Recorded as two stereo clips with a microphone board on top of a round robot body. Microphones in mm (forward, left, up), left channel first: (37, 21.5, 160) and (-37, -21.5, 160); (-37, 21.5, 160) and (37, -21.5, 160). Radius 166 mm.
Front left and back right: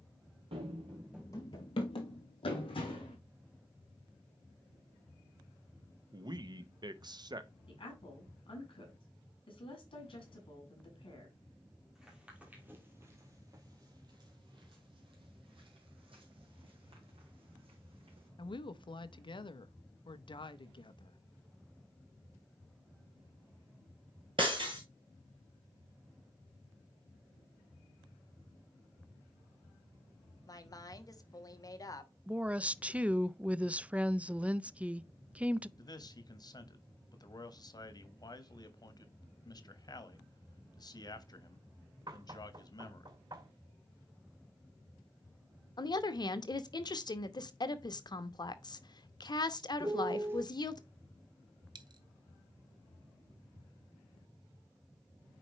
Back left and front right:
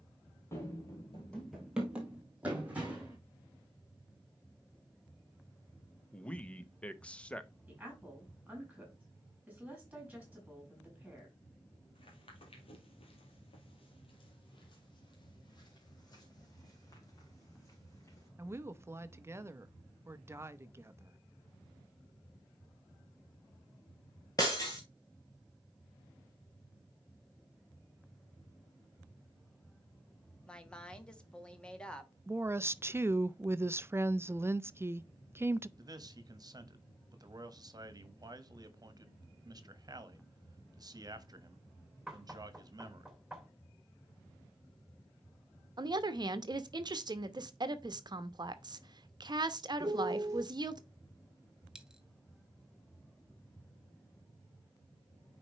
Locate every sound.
0.5 s running footsteps: 150° right, 1.2 m; by 3.2 s 45° left, 3 m
6.1 s a man speaking: 135° right, 1.1 m
7.7 s a woman speaking: 45° left, 5 m
11.9 s footsteps: 125° left, 1.5 m; by 18.3 s 155° right, 3.5 m
18.4 s a woman speaking: 25° left, 0.9 m
24.4 s breaking glass: 165° right, 0.7 m
30.5 s a woman speaking: 70° left, 1.6 m
32.3 s a woman speaking: 80° right, 0.6 m
35.8 s a man speaking: straight ahead, 1.5 m
42.1 s knocking: 115° right, 2.5 m
45.8 s a woman speaking: straight ahead, 1.1 m
49.8 s a piano: 85° right, 0.6 m
51.8 s a dropped coin: 110° right, 0.6 m